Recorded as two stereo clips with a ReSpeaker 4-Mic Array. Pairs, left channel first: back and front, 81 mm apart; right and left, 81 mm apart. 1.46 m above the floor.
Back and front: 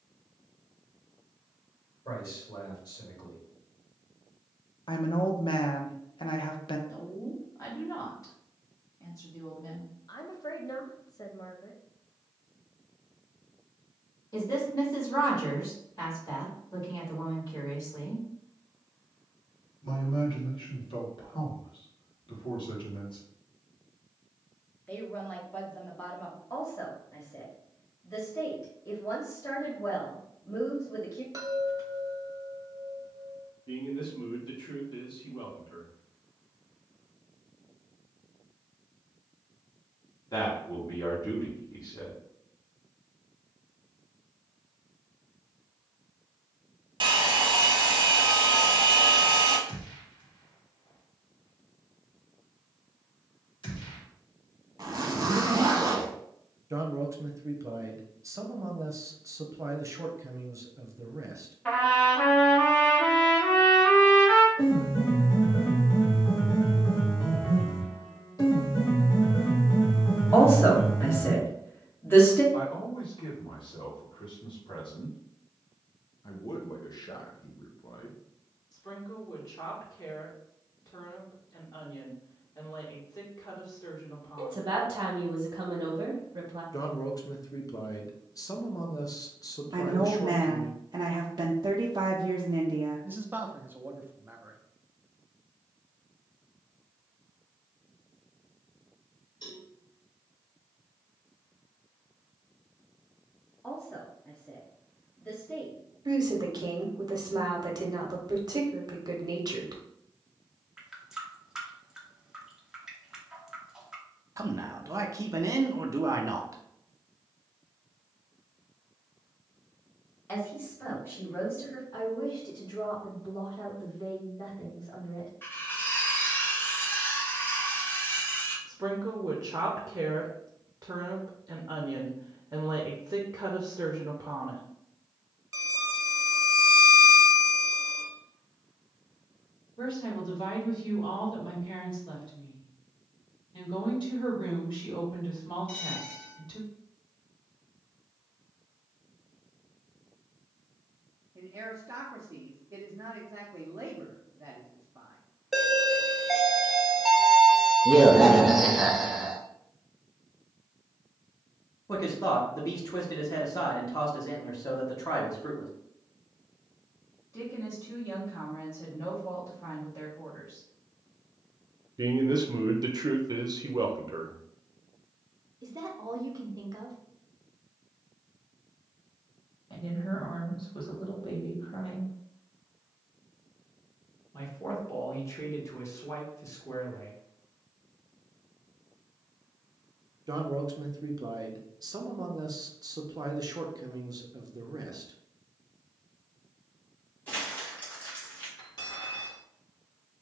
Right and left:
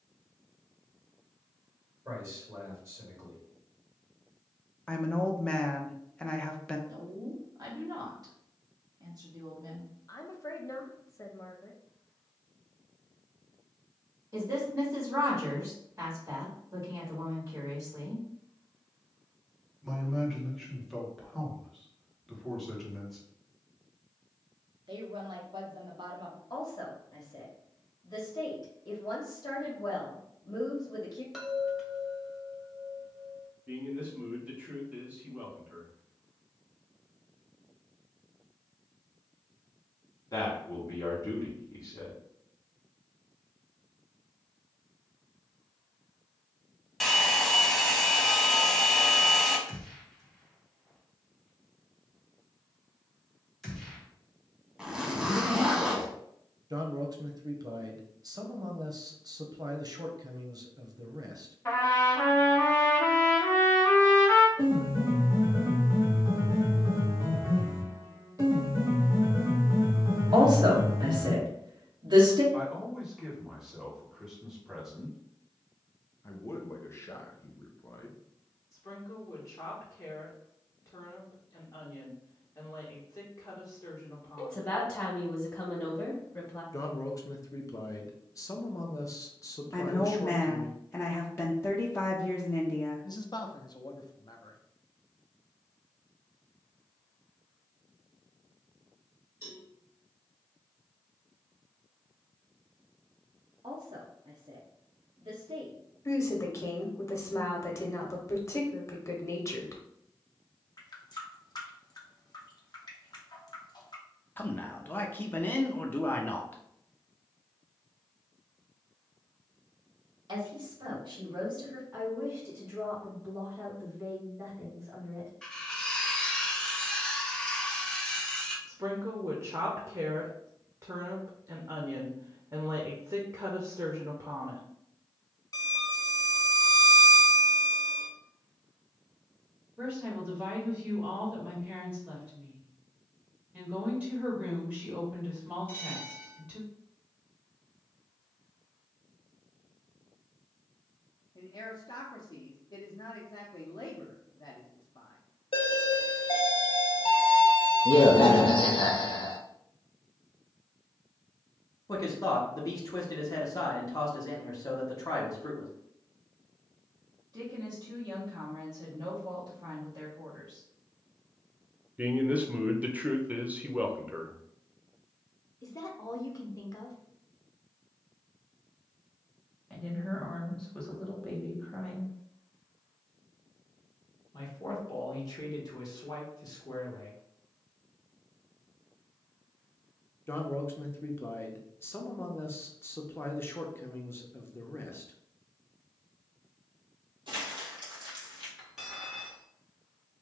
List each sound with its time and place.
2.0 s a man speaking: 155° left, 2.0 m
4.9 s a woman speaking: 170° right, 0.6 m
6.9 s a woman speaking: 130° left, 1.4 m
10.1 s a woman speaking: 140° right, 0.6 m
14.3 s a woman speaking: 145° left, 1.8 m
19.8 s a man speaking: 175° right, 1.3 m
24.9 s a woman speaking: 110° left, 1.0 m
26.5 s a woman speaking: 130° right, 1.6 m
31.3 s a chime: 5° left, 0.9 m
33.7 s a man speaking: 165° left, 1.4 m
40.3 s a man speaking: 135° right, 1.3 m
47.0 s a hair dryer: 5° right, 0.8 m
49.7 s a gunshot: 175° right, 1.4 m
54.8 s a zipper: 10° left, 1.0 m
56.7 s a man speaking: 50° left, 0.7 m
61.6 s a trumpet: 120° right, 1.1 m
64.6 s a piano: 140° left, 1.8 m
70.3 s a woman speaking: 120° left, 1.4 m
72.5 s a man speaking: 175° left, 1.4 m
76.2 s a man speaking: 145° right, 0.7 m
78.7 s a woman speaking: 140° right, 1.4 m
84.4 s a woman speaking: 30° right, 1.0 m
86.7 s a man speaking: 135° right, 0.7 m
89.7 s a woman speaking: 30° right, 0.5 m
93.0 s a man speaking: 60° right, 0.6 m
99.4 s a cowbell: 155° left, 2 m
103.6 s a woman speaking: 105° left, 0.7 m
106.0 s a woman speaking: 35° right, 1.0 m
110.8 s a running tap: 85° right, 0.8 m
114.4 s a man speaking: 30° right, 0.5 m
120.3 s a woman speaking: 115° left, 1.6 m
121.9 s a woman speaking: 160° left, 2.0 m
125.4 s cutlery clinking: 155° right, 0.7 m
128.7 s a woman speaking: 50° left, 0.6 m
135.5 s a violin: 45° right, 0.6 m
139.8 s a woman speaking: 165° left, 1.8 m
145.7 s a bell: 130° right, 1.3 m
151.3 s a man speaking: 50° right, 0.7 m
155.5 s a doorbell: 90° right, 0.6 m
161.9 s a man speaking: 135° right, 1.2 m
167.3 s a woman speaking: 130° left, 1.3 m
172.0 s a man speaking: 20° left, 0.6 m
175.6 s a woman speaking: 40° right, 0.8 m
179.7 s a woman speaking: 170° right, 1.2 m
184.3 s a man speaking: 130° right, 1.3 m
190.3 s a man speaking: 30° right, 0.6 m
197.3 s crumpling: 110° left, 1.4 m
198.6 s cutlery clinking: 175° left, 1.4 m